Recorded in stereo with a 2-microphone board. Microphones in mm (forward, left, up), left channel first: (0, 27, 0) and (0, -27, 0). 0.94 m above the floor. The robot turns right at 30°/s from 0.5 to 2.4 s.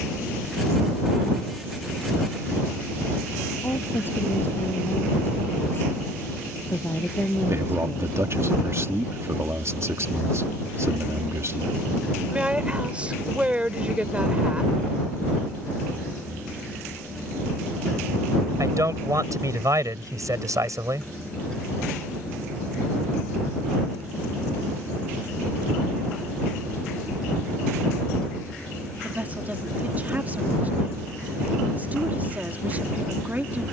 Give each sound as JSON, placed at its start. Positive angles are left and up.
{"t": 3.6, "sound": "a woman speaking", "side_deg": 35}
{"t": 7.5, "sound": "a man speaking", "side_deg": -55}
{"t": 12.3, "sound": "a woman speaking", "side_deg": -20}
{"t": 18.6, "sound": "a man speaking", "side_deg": -75}
{"t": 29.0, "sound": "a woman speaking", "side_deg": -30}